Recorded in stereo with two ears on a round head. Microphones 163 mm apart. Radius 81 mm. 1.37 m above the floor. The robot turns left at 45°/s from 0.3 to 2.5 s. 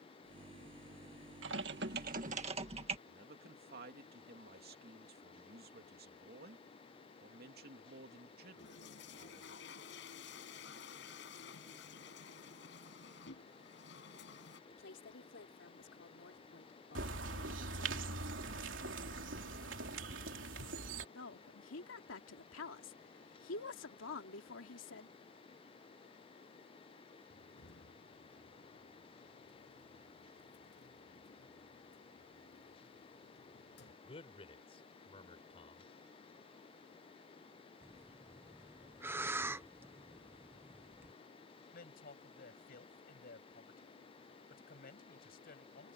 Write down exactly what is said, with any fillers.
Never confided to him my schemes for amusement as a boy, or mentioned more than gently. The place that he fled from was called North Point. No, he got back to the palace. He wasn't long before he said, "Good riddance," murmured Tom. Men talk of their filth and their poverty, but to commend me to sterling honesty.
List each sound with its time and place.
1.4 s typing on a keyboard: 95° right; by 3.0 s 145° right
3.1 s a man speaking: 60° right (ahead or behind)
8.6 s a toilet flushing: 70° left (ahead or behind)
14.7 s a woman speaking: 75° left (ahead or behind)
16.9 s a bird: 80° right
21.1 s a woman speaking: 85° left
27.3 s a cupboard door: 60° left (ahead or behind)
34.0 s a man speaking: 35° left (ahead or behind)
37.8 s breathing: 15° right (ahead or behind)
41.7 s a man speaking: 55° left (ahead or behind)